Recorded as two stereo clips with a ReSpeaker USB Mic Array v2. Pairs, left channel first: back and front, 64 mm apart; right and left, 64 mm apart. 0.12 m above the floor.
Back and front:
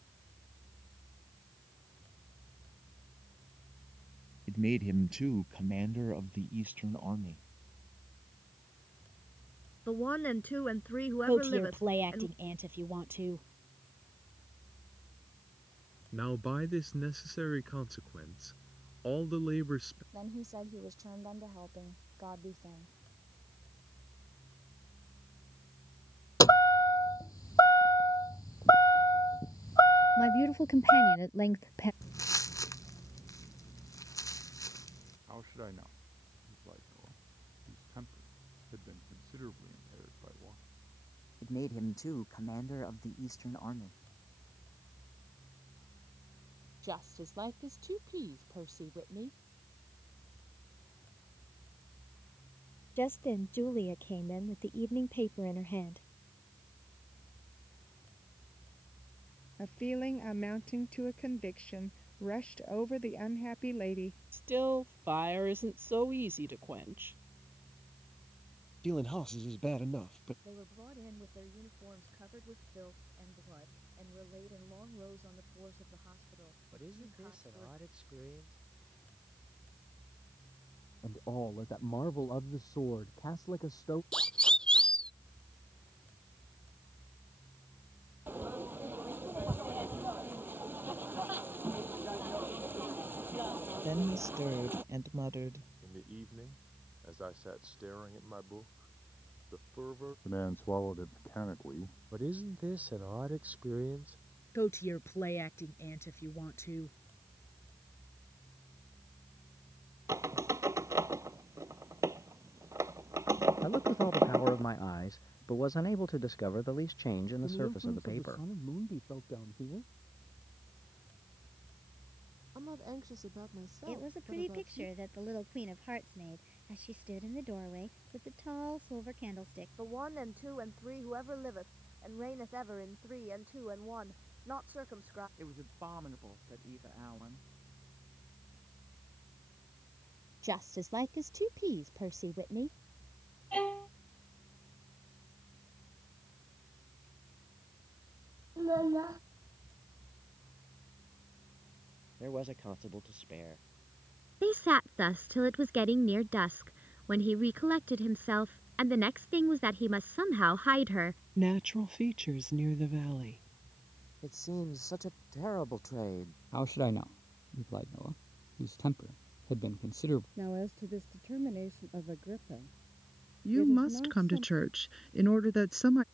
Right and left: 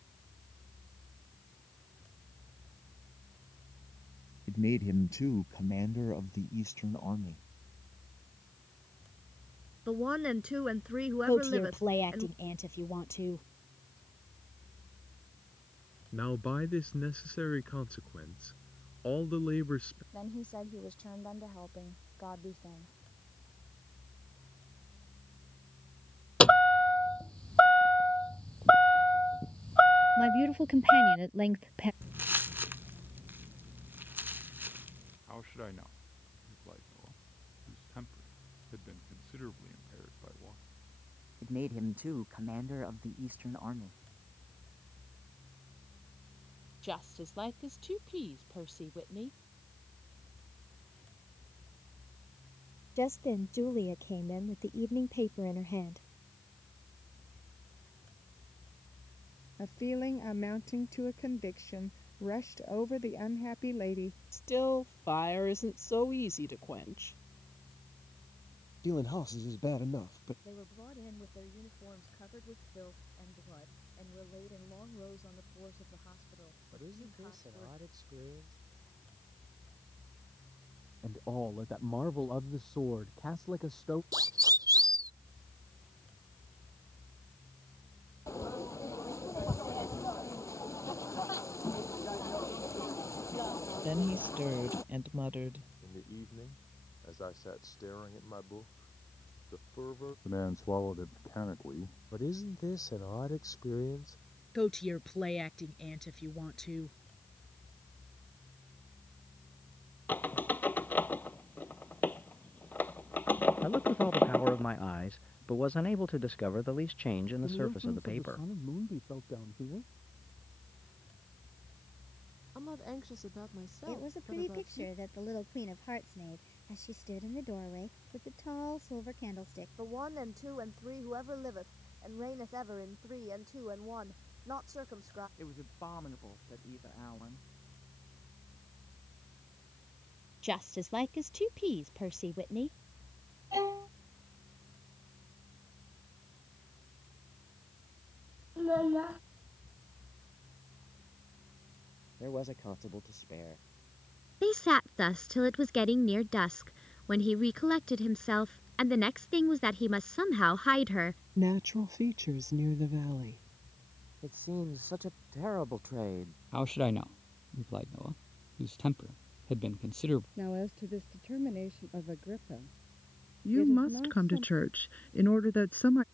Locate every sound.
4.5 s a man speaking: 95° right; by 7.4 s 55° right
9.9 s a woman speaking: 150° left
11.3 s a woman speaking: 50° right
16.1 s a man speaking: 85° right
20.1 s a woman speaking: 20° right
26.4 s a chime: 165° right
30.2 s a woman speaking: 160° left
32.0 s footsteps: 145° left; by 35.2 s 150° left
35.3 s a man speaking: 5° right
41.4 s a man speaking: 155° left
46.8 s a woman speaking: straight ahead
53.0 s a woman speaking: 130° right
59.6 s a woman speaking: 115° right
64.3 s a woman speaking: 50° right
68.8 s a man speaking: 100° right
70.4 s a woman speaking: 50° right
76.7 s a man speaking: 75° left
81.0 s a man speaking: 175° right
84.1 s a siren: 105° left
88.3 s frying: 55° right
93.8 s a woman speaking: 30° left
95.8 s a man speaking: 75° right
100.2 s a man speaking: 125° right
102.1 s a man speaking: 65° right
104.5 s a woman speaking: 170° right
110.1 s a squeak: 30° right
113.6 s a man speaking: 160° right
117.4 s a man speaking: 140° right
122.5 s a woman speaking: straight ahead
123.9 s a woman speaking: 65° right
129.8 s a woman speaking: 65° left
135.4 s a woman speaking: 50° right
140.4 s a woman speaking: 5° left
143.5 s a violin: 110° left
148.6 s a child speaking: 20° left
152.2 s a man speaking: 70° right
154.4 s a woman speaking: 25° right
161.4 s a woman speaking: 75° left
164.2 s a man speaking: 150° left
166.5 s a man speaking: 175° right
170.4 s a woman speaking: 20° left
173.4 s a woman speaking: 80° right